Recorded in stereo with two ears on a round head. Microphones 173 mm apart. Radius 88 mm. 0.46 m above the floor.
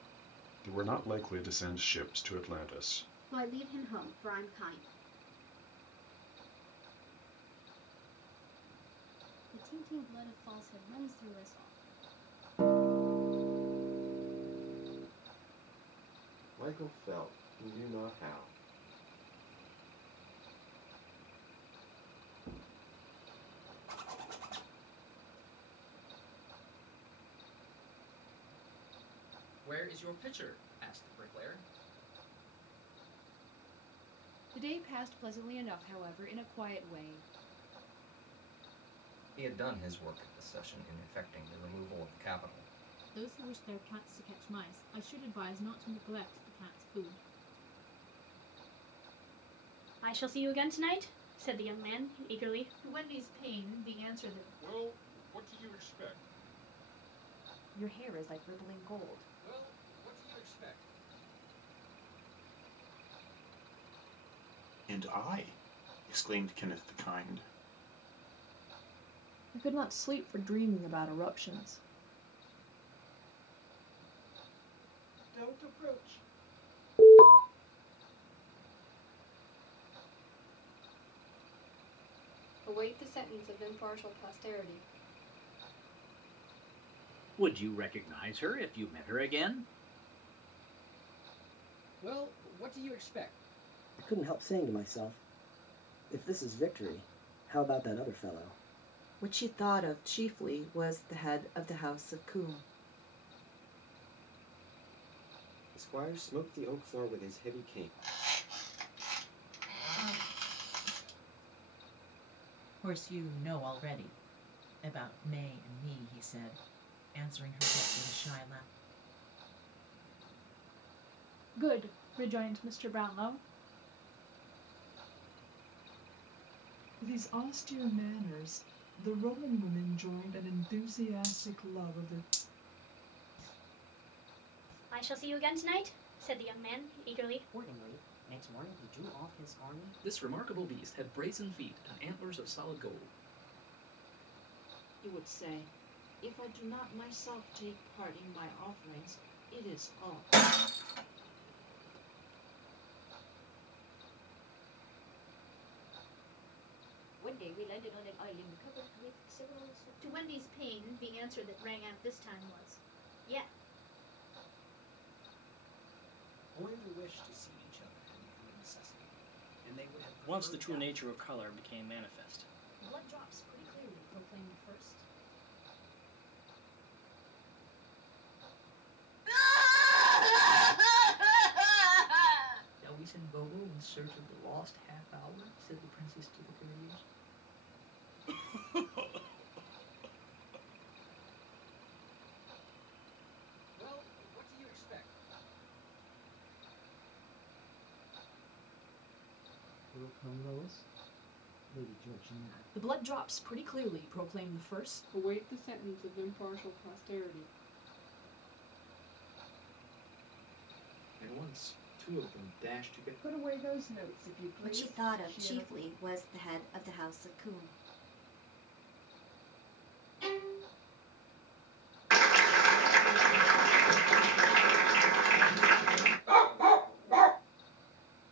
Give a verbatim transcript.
We're not likely to send ships to Atlantis. Why, lead him home, for I'm kind. The tainting blood of falsehood runs through us all. Michael felt, he knew not how. Where is your pitcher? Asked the bricklayer. The day passed pleasantly enough, however, in a quiet way. He had done his work at this session in effecting the removal of the capital. Those who wish their cats to catch mice, I should advise not to neglect the cat's food. I shall see you again tonight, said the young man, eagerly. To Wendy's pain, the answer that... Well, what do you expect? Your hair is like rippling gold. Well, what do you expect? And I, exclaimed Kenneth the Kind. I could not sleep for dreaming about eruptions. Don't approach. Await the sentence of impartial posterity. Would you recognize her if you met her again? Well, what do you expect? I couldn't help saying to myself, if this is victory, how about that other fellow? What she thought of chiefly was the head of the House of Coombe. The squire smote the oak floor with his heavy cane. Of course you know already about May and me, he said, answering her with a shy laugh. Good, rejoined Mister Brownlow. These austere manners, the Roman women joined an enthusiastic love of it. I shall see you again tonight, said the young man, eagerly. Accordingly, next morning he drew off his army. This remarkable beast had brazen feet and antlers of solid gold. He would say, if I do not myself take part in my offerings, it is all. One day we landed on an island covered with several... To Wendy's pain, the answer that rang out this time was, yeah. Only the wish to see each other had become a necessity, and they would have... Once the true nature of color became manifest. Blood drops pretty clearly proclaimed first. Shall we send Bobo in search of the lost half hour? Said the princess to the courtiers. Well, what do you expect? Will come Lois? Lady Georgina. The blood drops pretty clearly proclaimed the first. Await the sentence of impartial posterity. At once, two of them dashed to get... Put away those notes, if you please. What she thought of she chiefly had... was the head of the House of Coombe.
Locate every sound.
0.6 s a man speaking: 5° left (ahead or behind), 1.1 m
3.3 s a woman speaking: 20° right (ahead or behind), 4 m
9.5 s a woman speaking: 20° right (ahead or behind), 0.8 m
12.6 s a guitar: 15° right (ahead or behind), 0.7 m
16.6 s a man speaking: 30° right (ahead or behind), 1.6 m
22.5 s a thud: 70° right (ahead or behind), 2 m
23.9 s a zipper: 55° right (ahead or behind), 1.2 m
29.6 s a man speaking: 45° right (ahead or behind), 3.5 m
34.5 s a woman speaking: 30° right (ahead or behind), 0.8 m
39.4 s a man speaking: 50° right (ahead or behind), 2 m
43.1 s a woman speaking: 20° right (ahead or behind), 3.5 m
50.0 s a woman speaking: 50° right (ahead or behind), 1.3 m
52.8 s a woman speaking: 30° right (ahead or behind), 3 m
54.6 s a man speaking: 40° right (ahead or behind), 3 m
57.8 s a woman speaking: 5° right (ahead or behind), 1.5 m
59.4 s a man speaking: 50° right (ahead or behind), 2.5 m
64.9 s a man speaking: 30° right (ahead or behind), 1.9 m
69.5 s a woman speaking: 15° right (ahead or behind), 0.7 m
75.3 s a woman speaking: 35° right (ahead or behind), 3 m
77.0 s an alarm: 40° left (ahead or behind), 0.7 m
82.7 s a woman speaking: 20° left (ahead or behind), 1.3 m
87.4 s a man speaking: 5° right (ahead or behind), 0.8 m
92.0 s a man speaking: 40° right (ahead or behind), 4 m
94.0 s a man speaking: 10° left (ahead or behind), 0.7 m
99.2 s a woman speaking: 10° left (ahead or behind), 0.7 m
105.8 s a man speaking: 30° right (ahead or behind), 1.1 m
108.0 s a squeak: 35° right (ahead or behind), 2 m
112.8 s a woman speaking: 10° right (ahead or behind), 2 m
117.6 s frying: 55° right (ahead or behind), 1.1 m
121.6 s a woman speaking: 20° right (ahead or behind), 0.7 m
127.0 s a woman speaking: 60° right (ahead or behind), 2 m
131.2 s a dropped coin: 10° right (ahead or behind), 1.1 m
133.4 s a pop: 60° right (ahead or behind), 1.7 m
134.9 s a woman speaking: 50° right (ahead or behind), 2 m
137.5 s a man speaking: 30° right (ahead or behind), 2 m
140.0 s a man speaking: 45° right (ahead or behind), 1.9 m
145.0 s a woman speaking: 25° left (ahead or behind), 1.3 m
150.3 s breaking glass: 45° right (ahead or behind), 2.5 m
157.2 s a woman speaking: 35° left (ahead or behind), 1.0 m
160.0 s a woman speaking: 20° right (ahead or behind), 4 m
166.5 s a man speaking: 35° right (ahead or behind), 2.5 m
170.2 s a man speaking: 30° right (ahead or behind), 0.8 m
172.8 s a woman speaking: 30° right (ahead or behind), 4 m
179.3 s crying: 25° right (ahead or behind), 1.6 m
182.8 s a man speaking: 50° right (ahead or behind), 2.0 m
188.3 s a cough: 30° right (ahead or behind), 0.9 m
193.8 s a man speaking: 40° right (ahead or behind), 3 m
199.9 s a woman speaking: 5° right (ahead or behind), 2 m
202.8 s a woman speaking: centre (ahead or behind), 1.5 m
205.1 s a woman speaking: 25° left (ahead or behind), 1.1 m
211.2 s a man speaking: 45° right (ahead or behind), 1.8 m
213.2 s a woman speaking: 25° right (ahead or behind), 2.5 m
214.6 s a woman speaking: 25° right (ahead or behind), 4 m
220.2 s a violin: 25° right (ahead or behind), 3.5 m
222.1 s a clap: 65° right (ahead or behind), 1.8 m
226.3 s a dog barking: 30° right (ahead or behind), 3 m